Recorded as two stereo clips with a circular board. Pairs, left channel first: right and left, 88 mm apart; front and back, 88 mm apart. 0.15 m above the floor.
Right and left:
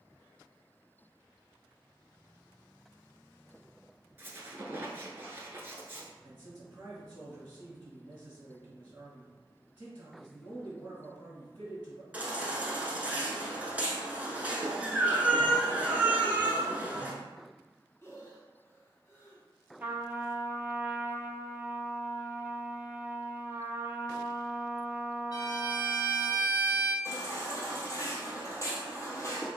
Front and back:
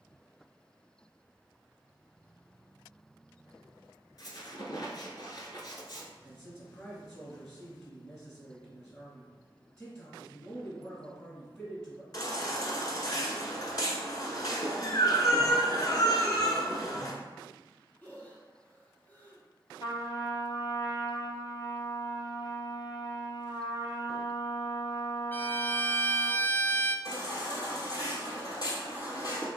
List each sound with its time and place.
4.2 s a squeak: 30° left, 0.7 m
6.2 s a man speaking: 35° left, 1.5 m
12.1 s a baby crying: 20° left, 0.8 m
18.0 s breathing: 60° right, 1.1 m
19.8 s a trumpet: 20° left, 0.6 m
25.3 s a violin: 65° right, 0.6 m
27.1 s a baby crying: 35° right, 1.4 m